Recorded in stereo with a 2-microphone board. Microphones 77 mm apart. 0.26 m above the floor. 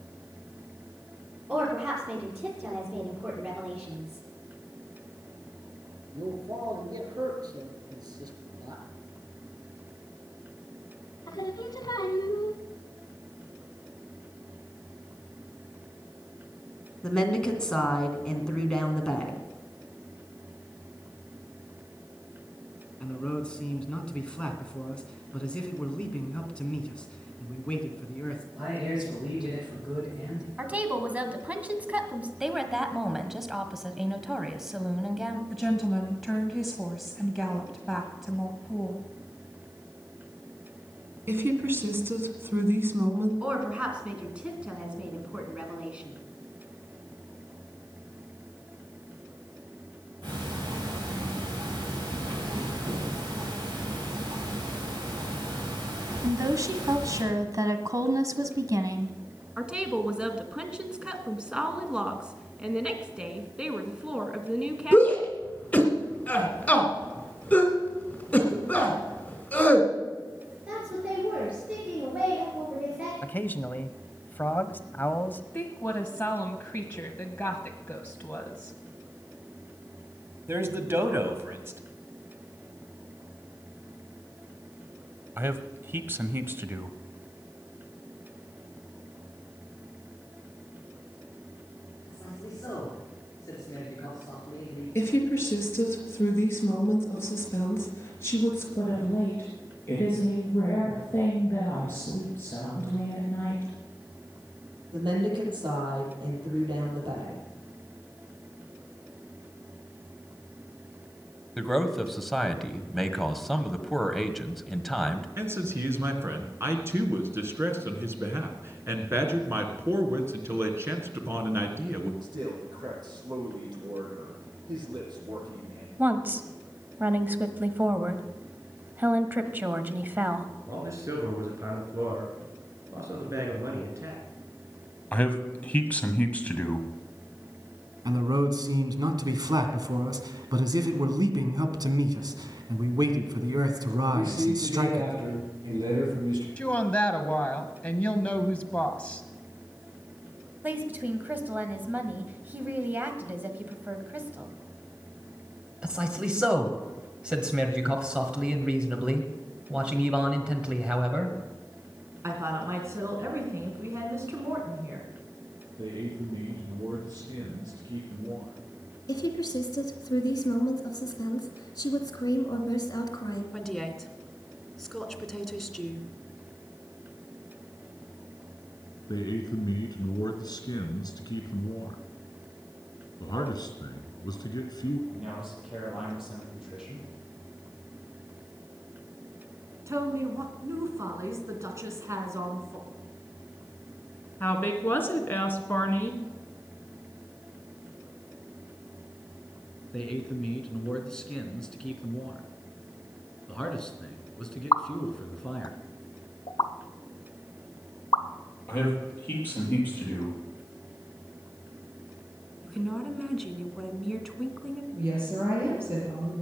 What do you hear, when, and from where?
1.5 s a woman speaking: 30° right (ahead or behind), 5.5 m
6.1 s a man speaking: 60° right (ahead or behind), 4 m
11.3 s singing: 60° left (ahead or behind), 1.4 m
17.0 s a woman speaking: 10° left (ahead or behind), 2.5 m
23.0 s a man speaking: 15° left (ahead or behind), 2.5 m
28.6 s a man speaking: 5° right (ahead or behind), 10 m
30.6 s a woman speaking: 20° right (ahead or behind), 2 m
32.4 s a woman speaking: 5° right (ahead or behind), 1.4 m
35.5 s a woman speaking: centre (ahead or behind), 1.8 m
41.3 s a woman speaking: 30° right (ahead or behind), 2.5 m
43.4 s a woman speaking: 15° right (ahead or behind), 3 m
50.2 s ticking: 70° right (ahead or behind), 7.5 m
56.2 s a woman speaking: 50° right (ahead or behind), 1.5 m
59.6 s a woman speaking: 10° right (ahead or behind), 2 m
64.9 s a shout: 15° left (ahead or behind), 2 m
70.7 s a woman speaking: 15° right (ahead or behind), 4.5 m
73.2 s a man speaking: 25° left (ahead or behind), 1.0 m
75.5 s a woman speaking: 20° left (ahead or behind), 1.3 m
80.5 s a man speaking: 35° right (ahead or behind), 1.9 m
85.4 s a man speaking: 30° right (ahead or behind), 1.0 m
92.1 s a man speaking: 40° left (ahead or behind), 4.5 m
95.0 s a woman speaking: 30° left (ahead or behind), 4.5 m
98.8 s a woman speaking: 30° left (ahead or behind), 4.5 m
104.9 s a woman speaking: 80° right, 7 m
111.6 s a man speaking: centre (ahead or behind), 1.3 m
115.4 s a man speaking: 35° right (ahead or behind), 2.5 m
122.2 s a man speaking: 70° right (ahead or behind), 8 m
126.0 s a woman speaking: 25° right (ahead or behind), 1.2 m
130.7 s a man speaking: 40° right (ahead or behind), 3 m
135.1 s a man speaking: 20° left (ahead or behind), 1.5 m
138.1 s a man speaking: 60° right (ahead or behind), 2 m
144.0 s a man speaking: 75° right (ahead or behind), 6.5 m
146.6 s a woman speaking: 20° left (ahead or behind), 1.3 m
150.6 s a woman speaking: 25° right (ahead or behind), 1.7 m
155.8 s a man speaking: 15° right (ahead or behind), 1.5 m
162.2 s a woman speaking: 35° right (ahead or behind), 3.5 m
165.8 s a man speaking: 70° right (ahead or behind), 5 m
169.1 s a woman speaking: 50° left (ahead or behind), 2.5 m
173.5 s a woman speaking: 5° left (ahead or behind), 2.5 m
179.1 s a man speaking: 60° left (ahead or behind), 3 m
185.1 s a man speaking: 10° right (ahead or behind), 7 m
189.9 s a woman speaking: 40° right (ahead or behind), 3 m
194.4 s a woman speaking: 25° left (ahead or behind), 2.5 m
199.9 s a man speaking: 10° left (ahead or behind), 2.5 m
204.7 s a pop: 75° left (ahead or behind), 0.8 m
208.7 s a man speaking: 25° left (ahead or behind), 7 m
212.6 s a woman speaking: centre (ahead or behind), 2.5 m
214.9 s a woman speaking: 30° right (ahead or behind), 5.5 m